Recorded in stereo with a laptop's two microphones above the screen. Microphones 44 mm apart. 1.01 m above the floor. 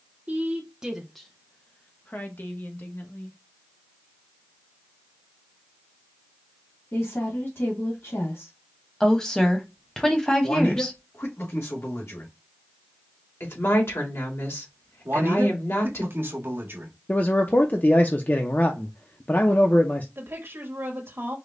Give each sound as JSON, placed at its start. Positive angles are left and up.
{"t": 0.3, "sound": "a woman speaking", "side_deg": -35, "distance_m": 1.0}
{"t": 6.9, "sound": "a woman speaking", "side_deg": 70, "distance_m": 1.6}
{"t": 9.0, "sound": "a woman speaking", "side_deg": 10, "distance_m": 0.9}
{"t": 10.4, "sound": "a man speaking", "side_deg": 80, "distance_m": 1.7}
{"t": 13.4, "sound": "a woman speaking", "side_deg": 75, "distance_m": 2.5}
{"t": 15.1, "sound": "a man speaking", "side_deg": -60, "distance_m": 1.6}
{"t": 17.1, "sound": "a man speaking", "side_deg": 40, "distance_m": 0.6}
{"t": 20.1, "sound": "a woman speaking", "side_deg": -65, "distance_m": 1.6}